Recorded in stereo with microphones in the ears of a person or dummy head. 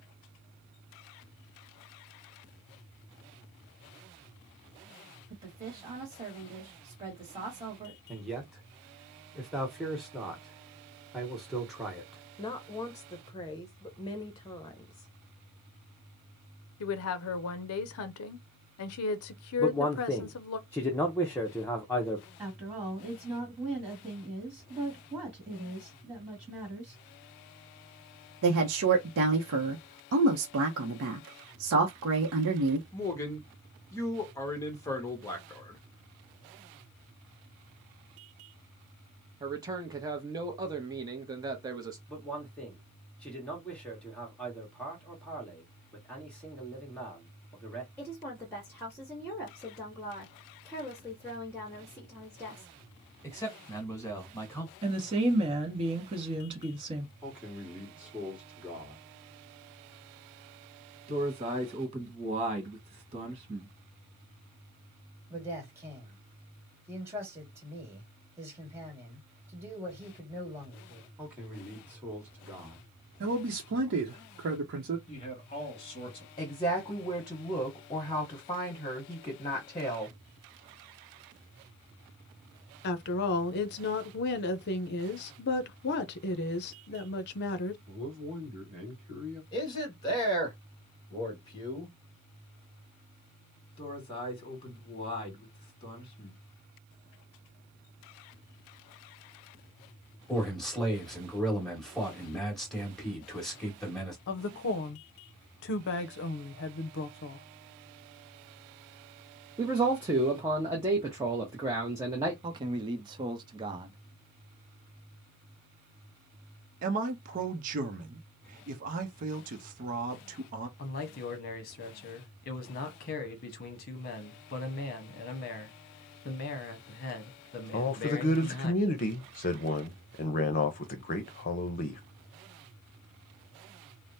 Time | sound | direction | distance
5.3 | a woman speaking | 20° right (ahead or behind) | 1.2 m
8.1 | a man speaking | centre (ahead or behind) | 1.0 m
12.4 | a woman speaking | 20° left (ahead or behind) | 0.7 m
16.8 | a woman speaking | 75° left (ahead or behind) | 0.5 m
19.6 | a man speaking | 10° left (ahead or behind) | 0.5 m
22.4 | a woman speaking | 15° right (ahead or behind) | 2.0 m
28.4 | a woman speaking | 65° right (ahead or behind) | 0.7 m
32.9 | a man speaking | 10° left (ahead or behind) | 1.1 m
39.4 | a man speaking | 20° right (ahead or behind) | 0.7 m
42.1 | a man speaking | 5° left (ahead or behind) | 1.4 m
48.0 | a woman speaking | 10° left (ahead or behind) | 0.8 m
53.2 | a man speaking | 15° left (ahead or behind) | 1.2 m
54.8 | a woman speaking | 25° right (ahead or behind) | 1.6 m
57.2 | a man speaking | 5° right (ahead or behind) | 1.5 m
61.1 | a man speaking | 35° right (ahead or behind) | 1.4 m
65.3 | a man speaking | 15° right (ahead or behind) | 1.8 m
71.2 | a man speaking | 10° right (ahead or behind) | 1.5 m
73.2 | a man speaking | 65° right (ahead or behind) | 0.7 m
75.1 | a man speaking | 30° left (ahead or behind) | 1.8 m
76.4 | a woman speaking | 20° left (ahead or behind) | 1.0 m
82.8 | a woman speaking | 55° left (ahead or behind) | 0.6 m
87.9 | a man speaking | 5° right (ahead or behind) | 1.8 m
89.5 | a man speaking | 20° left (ahead or behind) | 1.6 m
93.8 | a man speaking | 25° left (ahead or behind) | 1.6 m
100.3 | a man speaking | centre (ahead or behind) | 1.7 m
104.3 | a woman speaking | 55° left (ahead or behind) | 0.6 m
109.6 | a man speaking | 15° right (ahead or behind) | 0.7 m
112.4 | a man speaking | 25° right (ahead or behind) | 0.8 m
116.8 | a man speaking | 45° right (ahead or behind) | 0.6 m
120.8 | a man speaking | 45° left (ahead or behind) | 1.0 m
127.7 | a man speaking | 40° left (ahead or behind) | 0.6 m